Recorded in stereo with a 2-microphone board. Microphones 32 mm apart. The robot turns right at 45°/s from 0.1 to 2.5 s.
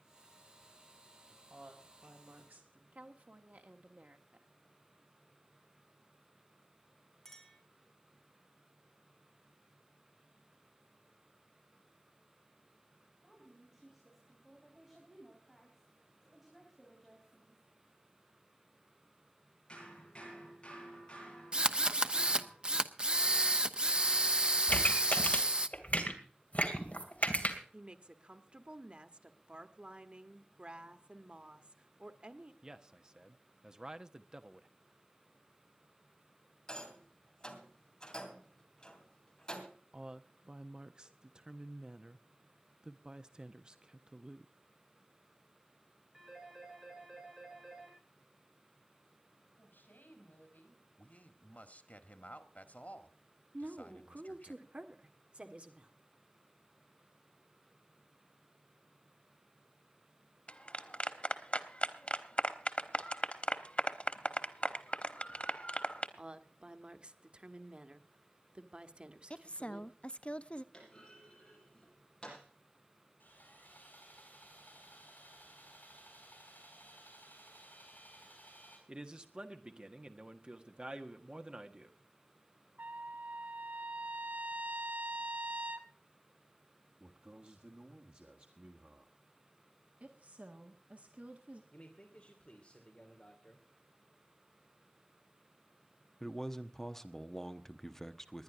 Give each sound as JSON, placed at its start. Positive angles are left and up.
{"t": 1.5, "sound": "a woman speaking", "azimuth_deg": -120, "distance_m": 4.5}
{"t": 2.9, "sound": "a woman speaking", "side_deg": -55, "distance_m": 1.7}
{"t": 7.2, "sound": "a clink", "side_deg": 15, "distance_m": 4.5}
{"t": 13.2, "sound": "a woman speaking", "side_deg": -5, "distance_m": 4.0}
{"t": 19.7, "sound": "hammering", "side_deg": 30, "distance_m": 8.5}
{"t": 21.5, "sound": "a drill", "side_deg": -30, "distance_m": 0.8}
{"t": 24.7, "sound": "a pop", "side_deg": 50, "distance_m": 2.5}
{"t": 27.7, "sound": "a woman speaking", "side_deg": -40, "distance_m": 1.3}
{"t": 32.6, "sound": "a man speaking", "side_deg": -20, "distance_m": 0.8}
{"t": 36.7, "sound": "a rattle", "side_deg": 25, "distance_m": 2.5}
{"t": 39.9, "sound": "a woman speaking", "side_deg": -25, "distance_m": 0.6}
{"t": 46.1, "sound": "a phone ringing", "side_deg": -15, "distance_m": 8.5}
{"t": 49.6, "sound": "a woman speaking", "side_deg": 75, "distance_m": 5.0}
{"t": 51.0, "sound": "a man speaking", "side_deg": 50, "distance_m": 1.4}
{"t": 53.5, "sound": "a woman speaking", "side_deg": -40, "distance_m": 1.7}
{"t": 60.5, "sound": "a clap", "side_deg": 35, "distance_m": 1.2}
{"t": 66.2, "sound": "a woman speaking", "side_deg": -35, "distance_m": 1.1}
{"t": 69.3, "sound": "a woman speaking", "side_deg": 35, "distance_m": 0.5}
{"t": 70.7, "sound": "a clunk", "side_deg": 25, "distance_m": 7.5}
{"t": 73.2, "sound": "sawing", "side_deg": 65, "distance_m": 7.5}
{"t": 78.9, "sound": "a man speaking", "side_deg": -30, "distance_m": 1.5}
{"t": 82.8, "sound": "a trumpet", "side_deg": -75, "distance_m": 1.7}
{"t": 87.0, "sound": "a man speaking", "side_deg": -45, "distance_m": 1.6}
{"t": 90.0, "sound": "a woman speaking", "side_deg": -45, "distance_m": 1.5}
{"t": 91.7, "sound": "a man speaking", "side_deg": 35, "distance_m": 3.0}
{"t": 96.2, "sound": "a man speaking", "side_deg": 15, "distance_m": 1.0}